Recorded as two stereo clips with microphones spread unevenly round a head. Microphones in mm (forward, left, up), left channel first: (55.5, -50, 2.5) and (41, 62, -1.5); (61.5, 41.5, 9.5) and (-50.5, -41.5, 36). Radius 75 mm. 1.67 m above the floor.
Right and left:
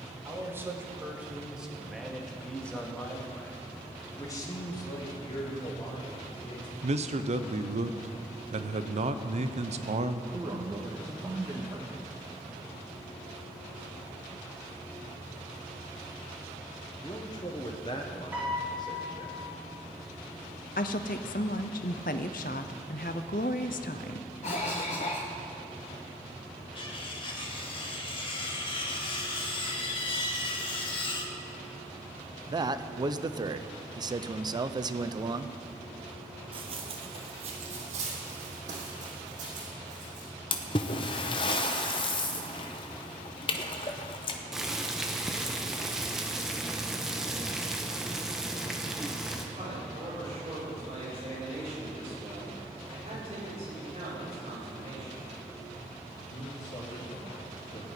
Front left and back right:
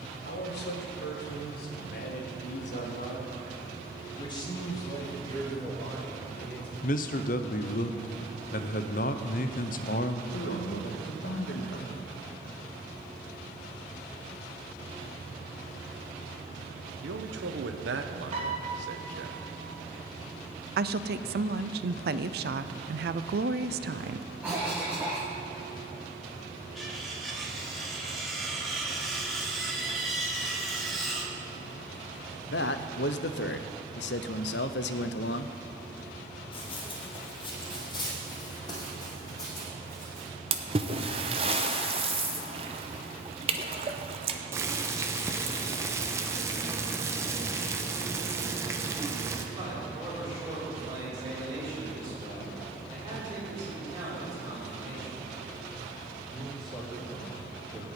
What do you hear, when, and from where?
0.2 s a man speaking: 30° left, 2.5 m; by 6.7 s 45° right, 3 m
6.8 s a man speaking: 70° left, 0.8 m
10.3 s a man speaking: 40° left, 1.5 m
17.0 s a man speaking: 145° right, 1.1 m
18.3 s a piano: 175° left, 1.7 m
20.8 s a woman speaking: 120° right, 0.5 m
24.4 s a cough: 65° right, 1.4 m
26.8 s cutlery clinking: 65° right, 1.4 m
32.5 s a man speaking: 40° left, 0.7 m
36.5 s running footsteps: 90° left, 2 m; by 40.3 s 105° left, 6 m
40.5 s a splash: 120° right, 0.7 m
44.5 s boiling: 175° right, 0.7 m
49.5 s a man speaking: 150° left, 5 m
56.3 s a man speaking: 55° right, 3.5 m